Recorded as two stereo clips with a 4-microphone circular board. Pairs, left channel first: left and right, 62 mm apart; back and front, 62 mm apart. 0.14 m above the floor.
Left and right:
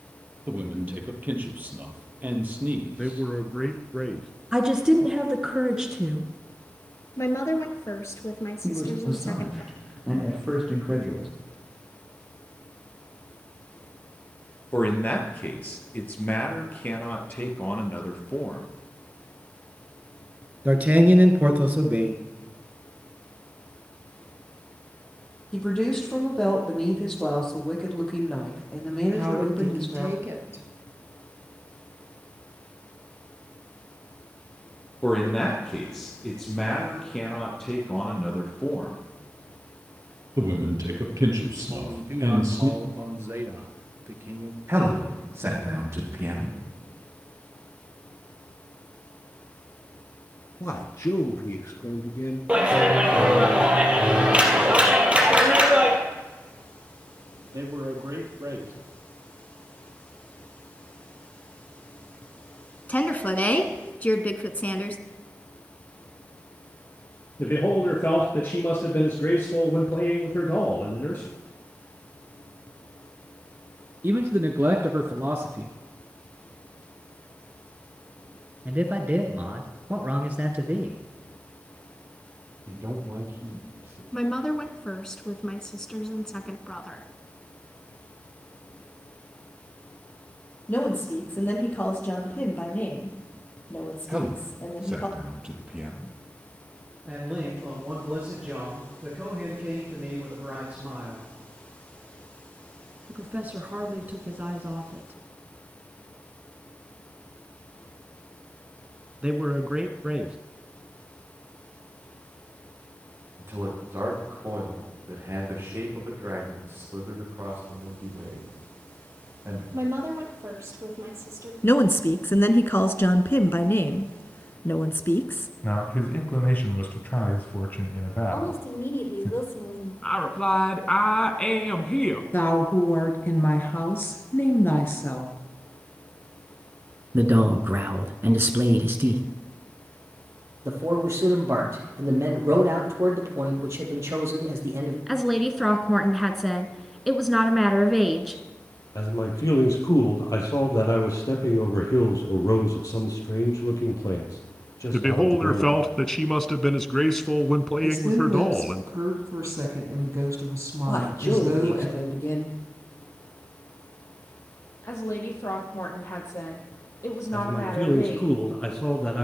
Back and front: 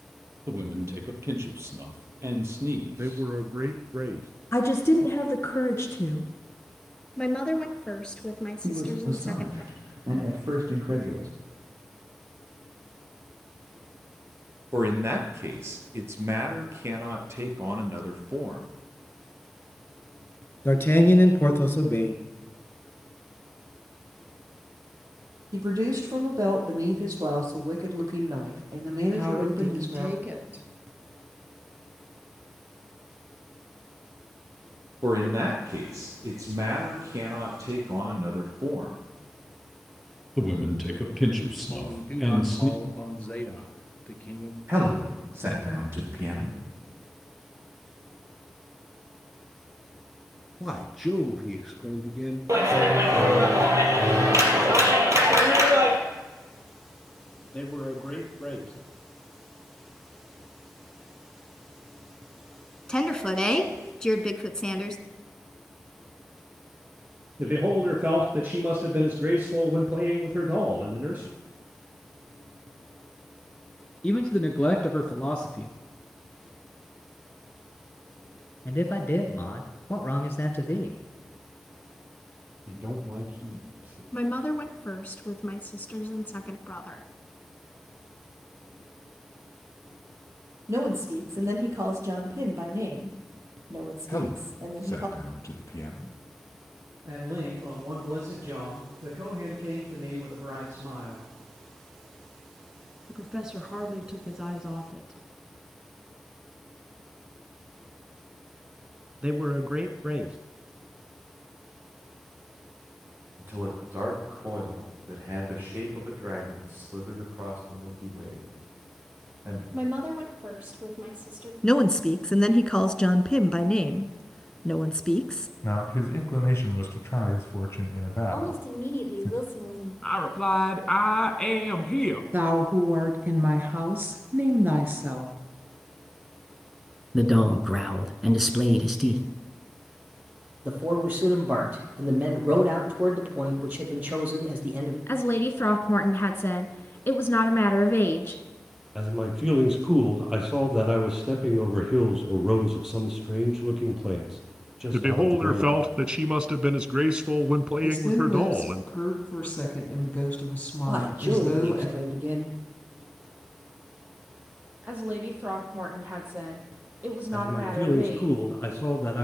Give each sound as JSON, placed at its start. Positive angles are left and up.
{"t": 0.5, "sound": "a man speaking", "azimuth_deg": -30, "distance_m": 3.5}
{"t": 3.0, "sound": "a man speaking", "azimuth_deg": 10, "distance_m": 1.5}
{"t": 4.5, "sound": "a woman speaking", "azimuth_deg": -165, "distance_m": 2.0}
{"t": 7.2, "sound": "a woman speaking", "azimuth_deg": 110, "distance_m": 2.5}
{"t": 8.6, "sound": "a man speaking", "azimuth_deg": 0, "distance_m": 4.0}
{"t": 14.7, "sound": "a man speaking", "azimuth_deg": 35, "distance_m": 3.5}
{"t": 20.6, "sound": "a man speaking", "azimuth_deg": -145, "distance_m": 2.0}
{"t": 25.5, "sound": "a woman speaking", "azimuth_deg": 10, "distance_m": 4.5}
{"t": 29.1, "sound": "a woman speaking", "azimuth_deg": -55, "distance_m": 3.0}
{"t": 35.0, "sound": "a man speaking", "azimuth_deg": 10, "distance_m": 3.5}
{"t": 40.4, "sound": "a man speaking", "azimuth_deg": -90, "distance_m": 3.5}
{"t": 41.7, "sound": "a man speaking", "azimuth_deg": -115, "distance_m": 3.0}
{"t": 44.7, "sound": "a man speaking", "azimuth_deg": -45, "distance_m": 8.0}
{"t": 50.6, "sound": "a man speaking", "azimuth_deg": 90, "distance_m": 1.9}
{"t": 52.5, "sound": "a clap", "azimuth_deg": -20, "distance_m": 3.5}
{"t": 57.5, "sound": "a man speaking", "azimuth_deg": -105, "distance_m": 4.5}
{"t": 62.9, "sound": "a woman speaking", "azimuth_deg": 115, "distance_m": 1.6}
{"t": 67.4, "sound": "a man speaking", "azimuth_deg": 50, "distance_m": 2.5}
{"t": 74.0, "sound": "a man speaking", "azimuth_deg": -110, "distance_m": 1.6}
{"t": 78.7, "sound": "a man speaking", "azimuth_deg": -140, "distance_m": 2.0}
{"t": 82.7, "sound": "a man speaking", "azimuth_deg": -55, "distance_m": 4.5}
{"t": 84.1, "sound": "a woman speaking", "azimuth_deg": 160, "distance_m": 1.4}
{"t": 90.7, "sound": "a woman speaking", "azimuth_deg": 30, "distance_m": 4.5}
{"t": 94.1, "sound": "a man speaking", "azimuth_deg": -160, "distance_m": 2.0}
{"t": 97.0, "sound": "a man speaking", "azimuth_deg": -25, "distance_m": 7.5}
{"t": 103.1, "sound": "a woman speaking", "azimuth_deg": -65, "distance_m": 1.7}
{"t": 109.2, "sound": "a man speaking", "azimuth_deg": -40, "distance_m": 1.2}
{"t": 113.4, "sound": "a man speaking", "azimuth_deg": -50, "distance_m": 10.0}
{"t": 119.7, "sound": "a woman speaking", "azimuth_deg": -60, "distance_m": 3.5}
{"t": 121.6, "sound": "a woman speaking", "azimuth_deg": 110, "distance_m": 1.3}
{"t": 125.6, "sound": "a man speaking", "azimuth_deg": 145, "distance_m": 3.5}
{"t": 128.3, "sound": "a woman speaking", "azimuth_deg": 135, "distance_m": 4.0}
{"t": 130.0, "sound": "a woman speaking", "azimuth_deg": 125, "distance_m": 1.6}
{"t": 132.3, "sound": "a woman speaking", "azimuth_deg": 45, "distance_m": 2.5}
{"t": 137.1, "sound": "a man speaking", "azimuth_deg": -85, "distance_m": 1.8}
{"t": 140.7, "sound": "a man speaking", "azimuth_deg": -55, "distance_m": 5.0}
{"t": 145.1, "sound": "a woman speaking", "azimuth_deg": 180, "distance_m": 1.3}
{"t": 148.9, "sound": "a man speaking", "azimuth_deg": 80, "distance_m": 3.5}
{"t": 154.9, "sound": "a man speaking", "azimuth_deg": 20, "distance_m": 1.0}
{"t": 157.8, "sound": "a woman speaking", "azimuth_deg": -115, "distance_m": 4.5}
{"t": 160.9, "sound": "a man speaking", "azimuth_deg": 55, "distance_m": 4.0}
{"t": 164.8, "sound": "a woman speaking", "azimuth_deg": 60, "distance_m": 4.5}
{"t": 167.3, "sound": "a man speaking", "azimuth_deg": 145, "distance_m": 2.0}